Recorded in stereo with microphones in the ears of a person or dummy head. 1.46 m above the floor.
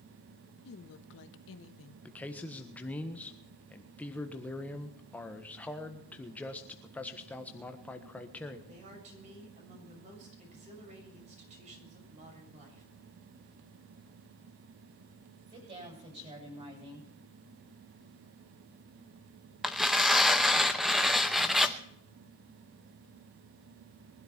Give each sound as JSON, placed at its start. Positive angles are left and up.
{"t": 0.7, "sound": "a woman speaking", "side_deg": 55, "distance_m": 1.1}
{"t": 2.0, "sound": "a man speaking", "side_deg": 5, "distance_m": 1.5}
{"t": 8.7, "sound": "a woman speaking", "side_deg": -35, "distance_m": 6.5}
{"t": 15.5, "sound": "a woman speaking", "side_deg": -35, "distance_m": 7.0}
{"t": 19.6, "sound": "tearing paper", "side_deg": 0, "distance_m": 0.9}